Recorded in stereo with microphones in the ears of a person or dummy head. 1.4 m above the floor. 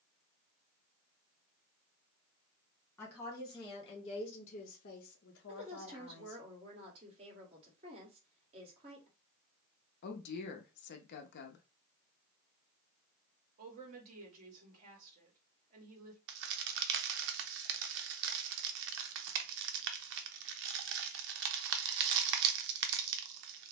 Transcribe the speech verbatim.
I caught his hand and gazed into his face with Whether those horrified terms eyes. were or were not too favorable to France is quite... "Oh dear," said Gub-Gub. Over Medea Jason cast it, and he lifted...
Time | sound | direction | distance
3.0 | a woman speaking | 10° left (ahead or behind) | 1.3 m
5.5 | a woman speaking | 35° right (ahead or behind) | 1.6 m
10.0 | a woman speaking | 55° left (ahead or behind) | 0.6 m
13.6 | a woman speaking | 40° right (ahead or behind) | 1.6 m
16.3 | a crack | 65° right (ahead or behind) | 0.5 m